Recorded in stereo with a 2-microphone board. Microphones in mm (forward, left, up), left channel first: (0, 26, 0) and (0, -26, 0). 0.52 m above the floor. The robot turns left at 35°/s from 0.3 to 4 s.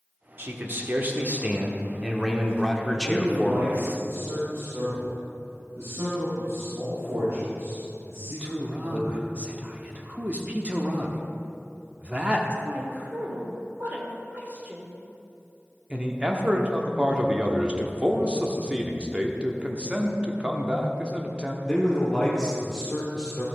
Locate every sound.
0.4 s a man speaking: 100° right, 0.9 m; by 3.7 s 145° left, 0.9 m
3.0 s a man speaking: 65° right, 2.5 m; by 9.3 s 100° right, 2.5 m
8.3 s a man speaking: 25° right (ahead or behind), 0.7 m
12.6 s a woman speaking: 35° right (ahead or behind), 1.5 m
15.9 s a man speaking: 25° right (ahead or behind), 0.8 m
21.6 s a man speaking: 10° left (ahead or behind), 1.1 m